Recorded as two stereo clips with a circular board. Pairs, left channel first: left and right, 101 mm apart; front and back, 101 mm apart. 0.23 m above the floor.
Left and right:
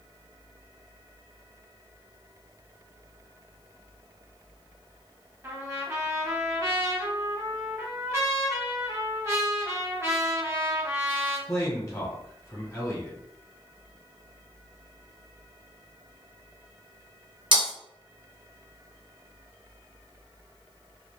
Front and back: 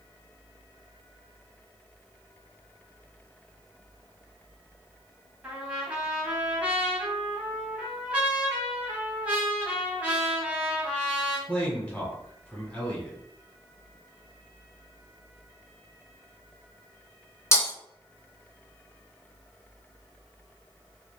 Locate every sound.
5.4 s a trumpet: 115° right, 1.1 m
11.5 s a man speaking: 60° left, 1.3 m
17.5 s breaking glass: 60° right, 1.0 m